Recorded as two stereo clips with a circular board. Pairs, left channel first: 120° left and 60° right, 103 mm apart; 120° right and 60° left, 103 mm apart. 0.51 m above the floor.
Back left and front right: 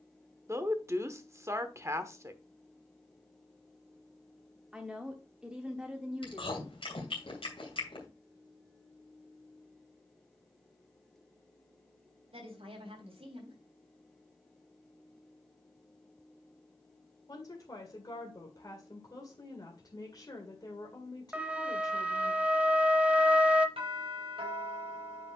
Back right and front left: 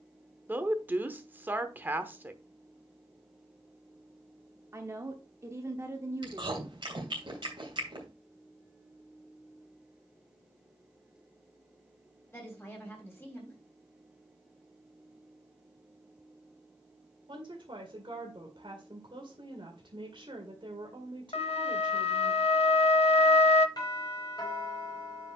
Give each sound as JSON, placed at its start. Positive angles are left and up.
{"t": 0.5, "sound": "a woman speaking", "azimuth_deg": -5, "distance_m": 1.0}
{"t": 4.7, "sound": "a woman speaking", "azimuth_deg": 15, "distance_m": 1.0}
{"t": 6.2, "sound": "chewing", "azimuth_deg": 95, "distance_m": 2.5}
{"t": 12.3, "sound": "a woman speaking", "azimuth_deg": -55, "distance_m": 3.5}
{"t": 17.3, "sound": "a woman speaking", "azimuth_deg": 80, "distance_m": 2.0}
{"t": 21.3, "sound": "a flute", "azimuth_deg": -135, "distance_m": 0.7}
{"t": 23.8, "sound": "a doorbell", "azimuth_deg": -75, "distance_m": 4.0}